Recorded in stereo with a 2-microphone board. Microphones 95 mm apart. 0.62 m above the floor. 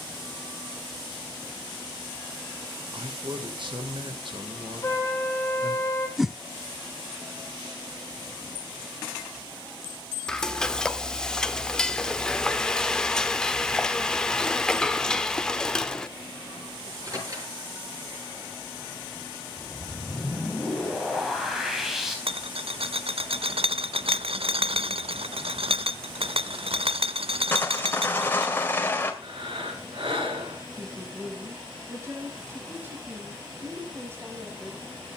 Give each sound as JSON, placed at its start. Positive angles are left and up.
{"t": 2.9, "sound": "a man speaking", "side_deg": -60, "distance_m": 3.0}
{"t": 4.8, "sound": "a flute", "side_deg": 30, "distance_m": 3.0}
{"t": 6.2, "sound": "a whoosh", "side_deg": -5, "distance_m": 0.7}
{"t": 10.3, "sound": "frying", "side_deg": 5, "distance_m": 1.1}
{"t": 16.9, "sound": "a microwave", "side_deg": -40, "distance_m": 7.5}
{"t": 19.6, "sound": "a whoosh", "side_deg": -5, "distance_m": 4.0}
{"t": 22.3, "sound": "a rattle", "side_deg": -80, "distance_m": 0.6}
{"t": 27.5, "sound": "sawing", "side_deg": 20, "distance_m": 2.0}
{"t": 29.2, "sound": "breathing", "side_deg": -65, "distance_m": 4.0}
{"t": 30.8, "sound": "a woman speaking", "side_deg": -25, "distance_m": 4.0}